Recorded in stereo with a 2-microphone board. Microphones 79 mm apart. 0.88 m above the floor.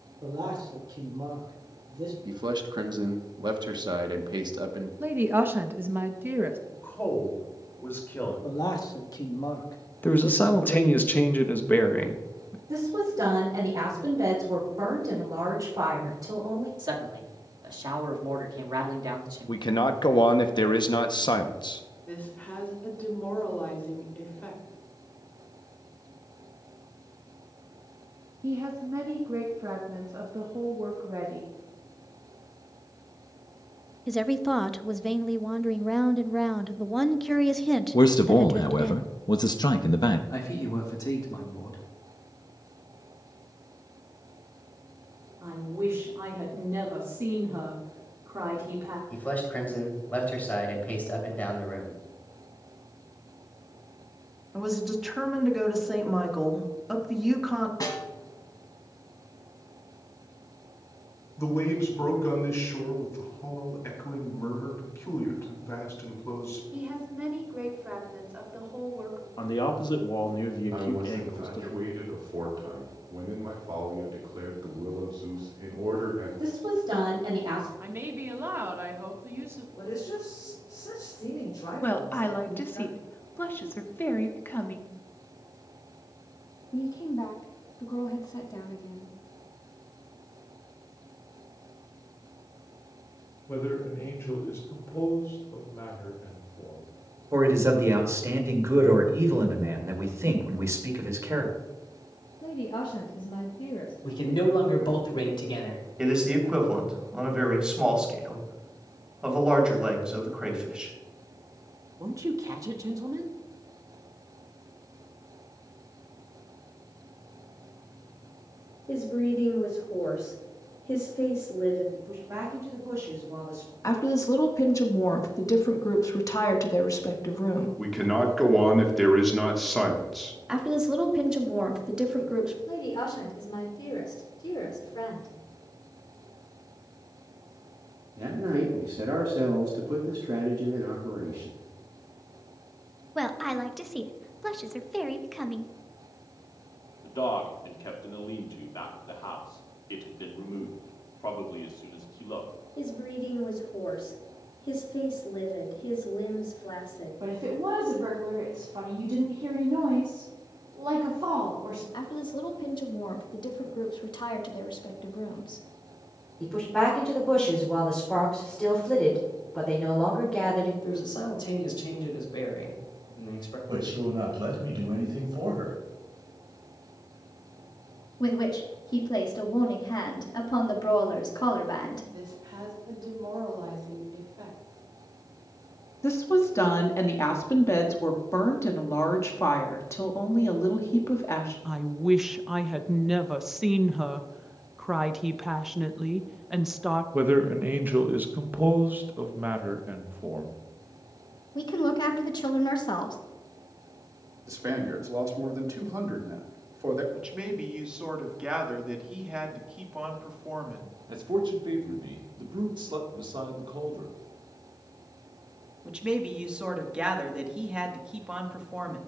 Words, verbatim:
Well, that's the key mark. This he flushed crimson, left her side, and paced up and... Lady Ushant is my dearest. Cole was killed. Well, that's the key mark. There was a simultaneous change in his bearing. This was done, and the aspen beds were burnt in a large fire until only... Suddenly, a shower of mortar came rattling down the chimney. We cannot go on if there is not silence. This has a demoralizing effect. He has many great fragments of the whole work ready. His every thought was vainly wandering round and round the one curious hint. Worst of all, however, in. was the strike in the bank. I fear you were fatigued, my lord. I wish I had never seen her, cried he pat. He flushed crimson, left her side, and paced up and down the room. I was determined to go to Saint Michael, up the Yukon. The waves broke on this shore with the hollow, echoing murmur peculiar to vast enclosed. He has many great fragments of the whole work. On the opposite wall near the acute angle was situated aforetime, when in my folly I declared the will of Zeus in order and... This was done, and he asked... I may be allowed, I hope, the use of... But it's just such seeming trifles. Well, I like to see it. Blushes are very becoming. When he came back, the girl had sat down again. Whether an angel is composed of matter and form. Or it is of the outstanding good or evil in a man that we think when we speak of his character. Lady Ushant is my dearest. We can no longer bolt the ring together. It is the equivalent, on a very small scale, of the larger legs of a crayfish. Won't you catch it, gentlemen? His breathing was hoarse. His face livid. He pushed back into the bushes while this... After this little pinch of warmth, the different groups retired to their respective rooms. We cannot go on if there is not silence. After this little pinch of warmth, the different groups... Lady Ushant is my dearest, dearest friend. That night, we set ourselves to put the stratagem in operation. Well, I like to see it. Blushes are very becoming. The dog had kept in a lean-to back of the house. It had been removed, probably as soon as Kilo. His breathing was hoarse, his face livid, his limbs flaccid. But if it was a burglar, it's funny you didn't hear any noise, like a fall or something. After this little pinch of warmth, the different groups retired to their respective rooms. He pushed back into the bushes while the sparks still flitted, but they no longer gathered. There was a simultaneous change in his bearing, and the expression. But she will not let me do anything for her. With which he placed a warning hand upon the brawler's collar band. This has a demoralizing effect. This was done, and the aspen beds were burnt in a large fire, till only a little heap of ash. I wish I had never seen her, cried he passionately, and stalked. Whether an angel is composed of matter and form. We can look after the children ourselves. The Spaniards lost more than two hundred men. For that, which maybe you sort of gather that he had to keep on performing. As fortune favored me, the brute slept beside the cauldron. Which maybe you sort of gather that he had to keep on performing.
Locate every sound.
0.2 s a man speaking: 75° right (ahead or behind), 3 m
2.2 s a man speaking: 65° right (ahead or behind), 1.1 m
5.0 s a woman speaking: 30° right (ahead or behind), 0.8 m
6.7 s a woman speaking: 25° left (ahead or behind), 2 m
8.4 s a man speaking: 55° left (ahead or behind), 1.4 m
10.0 s a man speaking: 20° left (ahead or behind), 0.9 m
12.7 s a woman speaking: 65° right (ahead or behind), 3 m
16.8 s a man speaking: 65° right (ahead or behind), 1.7 m
19.5 s a man speaking: 70° left (ahead or behind), 0.7 m
22.1 s a woman speaking: 20° left (ahead or behind), 2.5 m
28.4 s a woman speaking: 45° right (ahead or behind), 1.3 m
34.1 s a woman speaking: centre (ahead or behind), 0.6 m
37.9 s a man speaking: 60° left (ahead or behind), 0.5 m
40.3 s a man speaking: 45° left (ahead or behind), 1.5 m
45.4 s a woman speaking: 45° right (ahead or behind), 1.8 m
49.1 s a man speaking: 20° left (ahead or behind), 3 m
54.5 s a woman speaking: centre (ahead or behind), 1.6 m
57.8 s a snare drum: 55° left (ahead or behind), 1.6 m
61.4 s a man speaking: 35° left (ahead or behind), 4 m
66.7 s a woman speaking: 15° right (ahead or behind), 2.5 m
69.4 s a man speaking: 65° left (ahead or behind), 1.2 m
70.7 s a man speaking: 70° right (ahead or behind), 2.5 m
76.4 s a woman speaking: 80° right, 4.5 m
77.8 s a woman speaking: 30° right (ahead or behind), 1.5 m
79.8 s a woman speaking: 65° left (ahead or behind), 3 m
81.8 s a woman speaking: 25° left (ahead or behind), 0.9 m
86.7 s a woman speaking: 50° left (ahead or behind), 1.7 m
93.5 s a man speaking: 35° left (ahead or behind), 3.5 m
97.3 s a man speaking: 40° right (ahead or behind), 1.9 m
102.4 s a woman speaking: 70° left (ahead or behind), 1.2 m
104.0 s a man speaking: 85° left, 3 m
106.0 s a man speaking: 10° right (ahead or behind), 3 m
112.0 s a woman speaking: 45° right (ahead or behind), 1.4 m
118.9 s a woman speaking: 40° left (ahead or behind), 1.9 m
121.9 s a woman speaking: 40° right (ahead or behind), 1.8 m
123.8 s a woman speaking: 45° left (ahead or behind), 1.4 m
127.8 s a man speaking: centre (ahead or behind), 1.1 m
130.5 s a woman speaking: 10° right (ahead or behind), 1.8 m
132.7 s a woman speaking: 70° left (ahead or behind), 3 m
138.2 s a man speaking: 60° right (ahead or behind), 1.6 m
143.2 s a woman speaking: centre (ahead or behind), 0.8 m
147.0 s a man speaking: 55° left (ahead or behind), 1.8 m
152.8 s a woman speaking: 75° left (ahead or behind), 2 m
157.2 s a woman speaking: 65° right (ahead or behind), 1.9 m
161.9 s a woman speaking: 75° left (ahead or behind), 1.5 m
166.4 s a woman speaking: centre (ahead or behind), 3 m
170.8 s a man speaking: 75° left (ahead or behind), 3 m
173.7 s a man speaking: 70° right (ahead or behind), 4.5 m
178.2 s a woman speaking: 60° left (ahead or behind), 1.8 m
182.1 s a woman speaking: 70° right (ahead or behind), 3 m
186.0 s a woman speaking: 35° left (ahead or behind), 1.5 m
191.7 s a woman speaking: 5° right (ahead or behind), 0.5 m
197.1 s a man speaking: 25° right (ahead or behind), 0.8 m
201.6 s a woman speaking: 65° left (ahead or behind), 0.9 m
204.5 s a man speaking: 45° right (ahead or behind), 1.8 m
207.1 s a man speaking: 15° right (ahead or behind), 1.6 m
211.1 s a man speaking: 80° right, 1.6 m
215.8 s a man speaking: 15° right (ahead or behind), 1.2 m